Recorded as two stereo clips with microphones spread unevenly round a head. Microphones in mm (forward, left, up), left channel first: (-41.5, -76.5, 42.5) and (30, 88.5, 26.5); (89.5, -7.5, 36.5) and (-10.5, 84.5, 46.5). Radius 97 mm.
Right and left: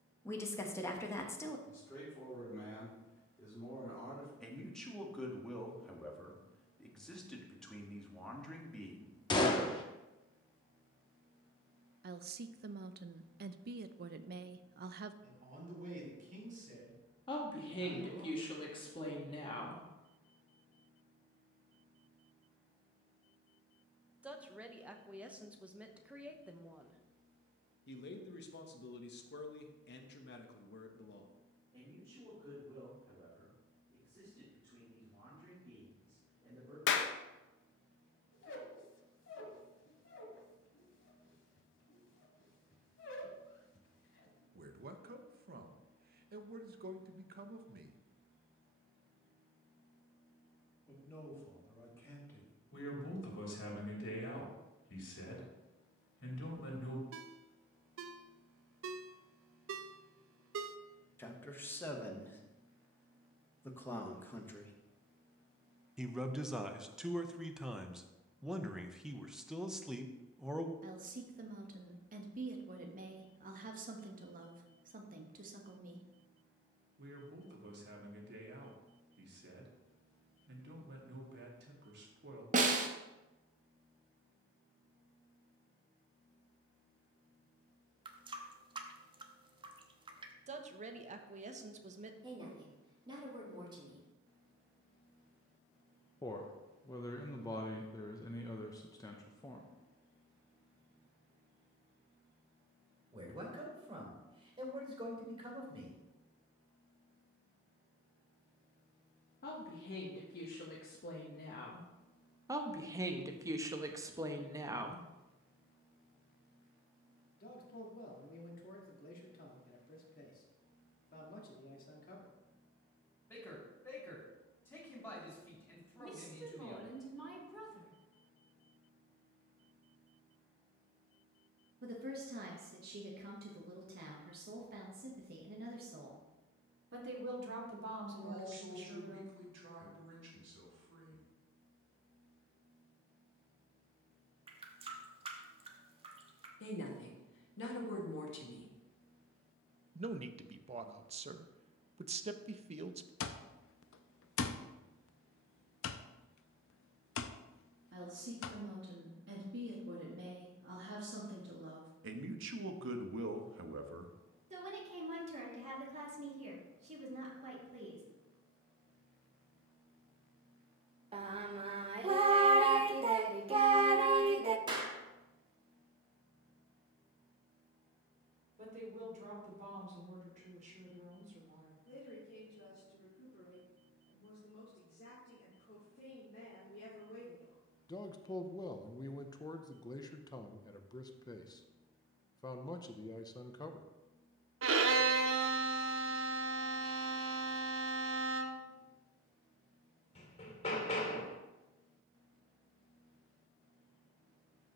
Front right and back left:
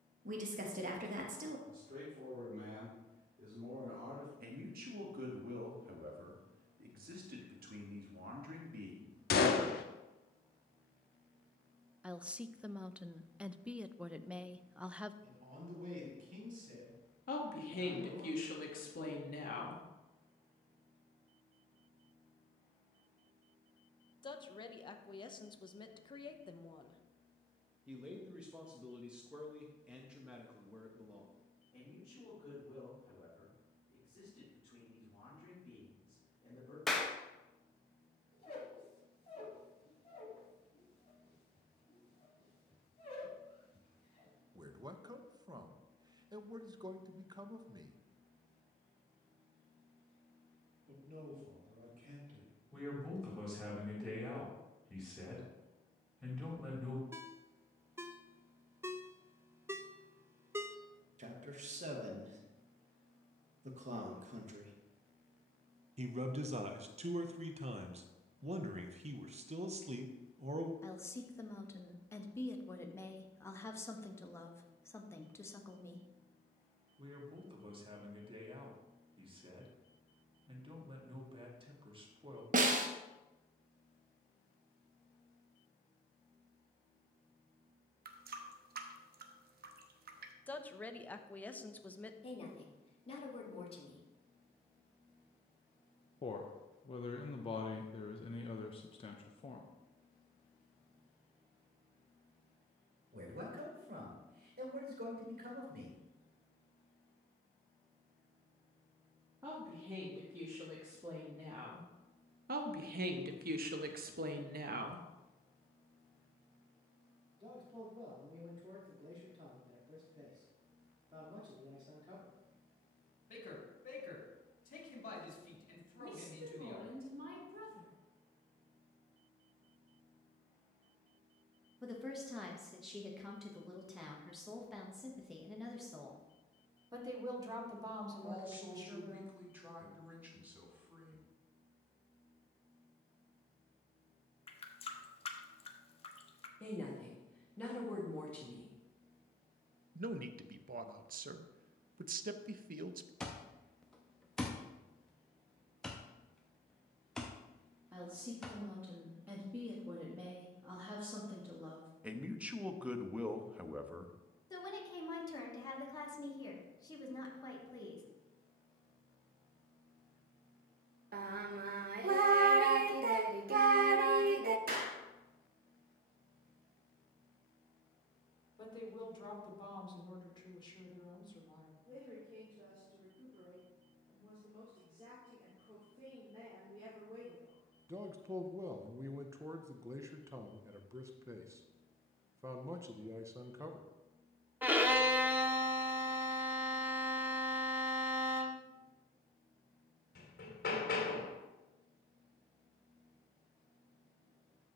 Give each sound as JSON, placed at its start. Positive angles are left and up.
{"t": 0.2, "sound": "a woman speaking", "azimuth_deg": 170, "distance_m": 1.2}
{"t": 1.7, "sound": "a man speaking", "azimuth_deg": 170, "distance_m": 2.5}
{"t": 4.4, "sound": "a man speaking", "azimuth_deg": 160, "distance_m": 1.6}
{"t": 9.3, "sound": "a gunshot", "azimuth_deg": -50, "distance_m": 0.7}
{"t": 12.0, "sound": "a woman speaking", "azimuth_deg": 55, "distance_m": 0.5}
{"t": 15.2, "sound": "a man speaking", "azimuth_deg": 115, "distance_m": 3.0}
{"t": 17.3, "sound": "a woman speaking", "azimuth_deg": -50, "distance_m": 1.6}
{"t": 24.2, "sound": "a woman speaking", "azimuth_deg": -10, "distance_m": 0.9}
{"t": 27.9, "sound": "a man speaking", "azimuth_deg": -135, "distance_m": 1.1}
{"t": 31.7, "sound": "a man speaking", "azimuth_deg": 5, "distance_m": 3.5}
{"t": 36.9, "sound": "a clap", "azimuth_deg": -130, "distance_m": 0.8}
{"t": 38.3, "sound": "a squeak", "azimuth_deg": -105, "distance_m": 1.4}
{"t": 44.5, "sound": "a man speaking", "azimuth_deg": 80, "distance_m": 0.9}
{"t": 50.9, "sound": "a man speaking", "azimuth_deg": 170, "distance_m": 2.5}
{"t": 52.7, "sound": "a man speaking", "azimuth_deg": -130, "distance_m": 3.5}
{"t": 57.1, "sound": "a ringtone", "azimuth_deg": 65, "distance_m": 0.6}
{"t": 61.2, "sound": "a man speaking", "azimuth_deg": 165, "distance_m": 1.2}
{"t": 66.0, "sound": "a man speaking", "azimuth_deg": 145, "distance_m": 0.9}
{"t": 70.8, "sound": "a woman speaking", "azimuth_deg": 25, "distance_m": 1.3}
{"t": 77.0, "sound": "a man speaking", "azimuth_deg": 85, "distance_m": 2.0}
{"t": 82.5, "sound": "a snare drum", "azimuth_deg": 115, "distance_m": 1.0}
{"t": 88.0, "sound": "a running tap", "azimuth_deg": 130, "distance_m": 0.8}
{"t": 90.5, "sound": "a woman speaking", "azimuth_deg": 30, "distance_m": 0.9}
{"t": 92.2, "sound": "a woman speaking", "azimuth_deg": 0, "distance_m": 2.0}
{"t": 96.2, "sound": "a man speaking", "azimuth_deg": -45, "distance_m": 0.8}
{"t": 103.1, "sound": "a man speaking", "azimuth_deg": 135, "distance_m": 3.0}
{"t": 109.4, "sound": "a woman speaking", "azimuth_deg": -150, "distance_m": 1.3}
{"t": 112.5, "sound": "a woman speaking", "azimuth_deg": 140, "distance_m": 0.9}
{"t": 117.4, "sound": "a man speaking", "azimuth_deg": -155, "distance_m": 1.6}
{"t": 123.3, "sound": "a man speaking", "azimuth_deg": -35, "distance_m": 3.0}
{"t": 126.0, "sound": "a woman speaking", "azimuth_deg": 155, "distance_m": 3.0}
{"t": 131.8, "sound": "a woman speaking", "azimuth_deg": 50, "distance_m": 1.2}
{"t": 136.9, "sound": "a woman speaking", "azimuth_deg": 75, "distance_m": 2.0}
{"t": 138.2, "sound": "a man speaking", "azimuth_deg": 60, "distance_m": 3.5}
{"t": 144.5, "sound": "a running tap", "azimuth_deg": 5, "distance_m": 1.1}
{"t": 146.6, "sound": "a woman speaking", "azimuth_deg": -120, "distance_m": 1.8}
{"t": 149.9, "sound": "a man speaking", "azimuth_deg": 120, "distance_m": 0.6}
{"t": 153.2, "sound": "an alarm clock", "azimuth_deg": -130, "distance_m": 0.5}
{"t": 157.9, "sound": "a woman speaking", "azimuth_deg": 60, "distance_m": 1.9}
{"t": 162.0, "sound": "a man speaking", "azimuth_deg": 55, "distance_m": 1.0}
{"t": 164.5, "sound": "a woman speaking", "azimuth_deg": 15, "distance_m": 2.5}
{"t": 171.1, "sound": "singing", "azimuth_deg": 125, "distance_m": 0.5}
{"t": 174.7, "sound": "a clap", "azimuth_deg": 130, "distance_m": 1.7}
{"t": 178.6, "sound": "a woman speaking", "azimuth_deg": 15, "distance_m": 2.5}
{"t": 181.8, "sound": "a woman speaking", "azimuth_deg": -155, "distance_m": 2.0}
{"t": 187.9, "sound": "a man speaking", "azimuth_deg": -170, "distance_m": 0.7}
{"t": 194.6, "sound": "a violin", "azimuth_deg": 65, "distance_m": 0.7}
{"t": 200.2, "sound": "hammering", "azimuth_deg": -55, "distance_m": 2.0}